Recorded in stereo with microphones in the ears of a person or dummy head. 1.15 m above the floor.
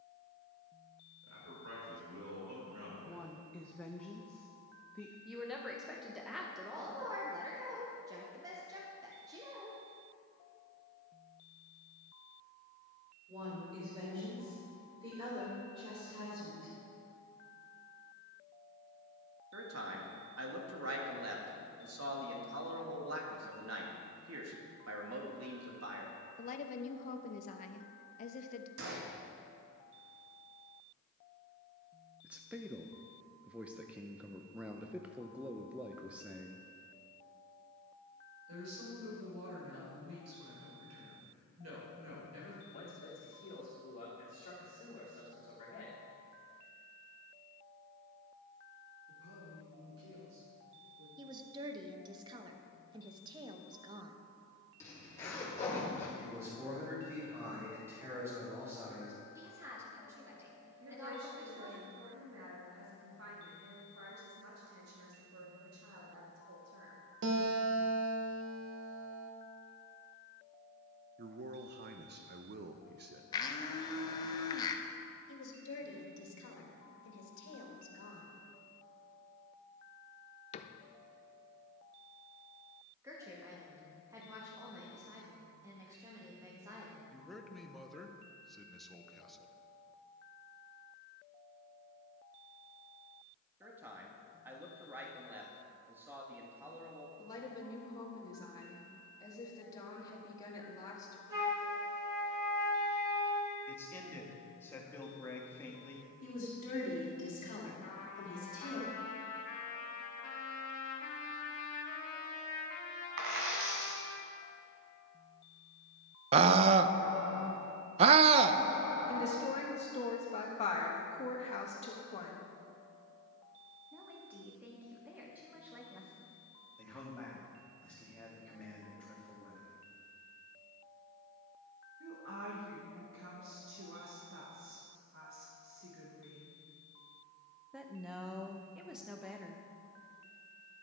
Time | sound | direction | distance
1.2 | a man speaking | 85° right | 4 m
3.0 | a woman speaking | centre (ahead or behind) | 0.5 m
5.2 | a woman speaking | 5° right (ahead or behind) | 1.1 m
6.7 | a woman speaking | 25° right (ahead or behind) | 0.8 m
13.3 | a woman speaking | 35° right (ahead or behind) | 3.5 m
19.5 | a man speaking | 85° right | 1.6 m
26.4 | a woman speaking | 50° left (ahead or behind) | 0.8 m
28.8 | a gunshot | 75° right (ahead or behind) | 1.2 m
32.2 | a man speaking | centre (ahead or behind) | 0.5 m
38.5 | a woman speaking | 90° right | 4 m
42.7 | a man speaking | 35° left (ahead or behind) | 2 m
49.1 | a man speaking | 75° right (ahead or behind) | 3.5 m
51.2 | a woman speaking | 25° right (ahead or behind) | 0.8 m
54.8 | a zipper | 20° left (ahead or behind) | 2.5 m
56.2 | a man speaking | 10° right (ahead or behind) | 3.5 m
59.4 | a woman speaking | 15° right (ahead or behind) | 2.0 m
60.8 | a woman speaking | 85° right | 1.7 m
67.2 | a guitar | 65° right (ahead or behind) | 1.1 m
71.2 | a man speaking | 55° right (ahead or behind) | 0.6 m
73.3 | a blender | 25° left (ahead or behind) | 0.8 m
75.3 | a woman speaking | 75° left (ahead or behind) | 1.9 m
80.5 | a cupboard door | 35° left (ahead or behind) | 0.5 m
83.0 | a woman speaking | 20° right (ahead or behind) | 1.7 m
87.1 | a man speaking | 5° left (ahead or behind) | 0.7 m
93.6 | a man speaking | 5° right (ahead or behind) | 1.3 m
97.2 | a woman speaking | 25° left (ahead or behind) | 2 m
101.3 | a flute | 15° right (ahead or behind) | 3.5 m
103.7 | a man speaking | 15° left (ahead or behind) | 1.5 m
106.2 | a woman speaking | 35° left (ahead or behind) | 2.5 m
107.8 | a trumpet | 50° left (ahead or behind) | 1.6 m
113.2 | a dropped coin | 65° right (ahead or behind) | 1.9 m
116.3 | a scream | 30° right (ahead or behind) | 0.5 m
119.1 | a woman speaking | 25° left (ahead or behind) | 1.3 m
123.9 | a woman speaking | 15° right (ahead or behind) | 1.6 m
126.8 | a man speaking | centre (ahead or behind) | 2 m
132.0 | a woman speaking | 65° right (ahead or behind) | 1.5 m
137.7 | a woman speaking | 10° right (ahead or behind) | 0.7 m